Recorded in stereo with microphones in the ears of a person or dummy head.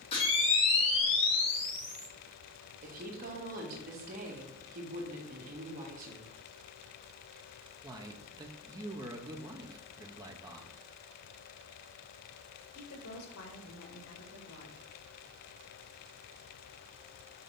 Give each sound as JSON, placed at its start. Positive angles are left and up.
{"t": 0.1, "sound": "a camera shutter", "side_deg": 25, "distance_m": 2.5}
{"t": 2.8, "sound": "a woman speaking", "side_deg": -55, "distance_m": 1.9}
{"t": 7.8, "sound": "a man speaking", "side_deg": -25, "distance_m": 0.9}
{"t": 12.7, "sound": "a woman speaking", "side_deg": 70, "distance_m": 2.0}